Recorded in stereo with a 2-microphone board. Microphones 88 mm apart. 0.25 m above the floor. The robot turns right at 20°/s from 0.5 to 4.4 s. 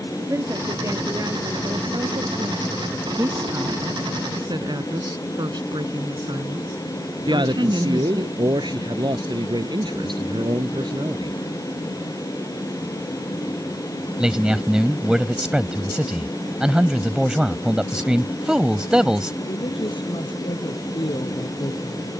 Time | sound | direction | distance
0.2 | a woman speaking | 145° right | ?
3.1 | a woman speaking | 40° right (ahead or behind) | ?
7.3 | a man speaking | 60° right (ahead or behind) | ?
14.2 | a man speaking | 10° right (ahead or behind) | ?
19.4 | a man speaking | 70° left (ahead or behind) | ?